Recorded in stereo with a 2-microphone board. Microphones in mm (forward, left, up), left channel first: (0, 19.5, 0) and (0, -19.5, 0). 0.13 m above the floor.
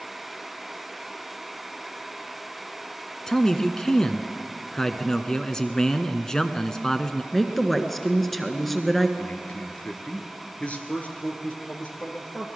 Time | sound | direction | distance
3.3 | a man speaking | 15° left (ahead or behind) | 1.0 m
7.3 | a woman speaking | 5° left (ahead or behind) | 1.6 m
9.2 | a man speaking | 35° left (ahead or behind) | 2.5 m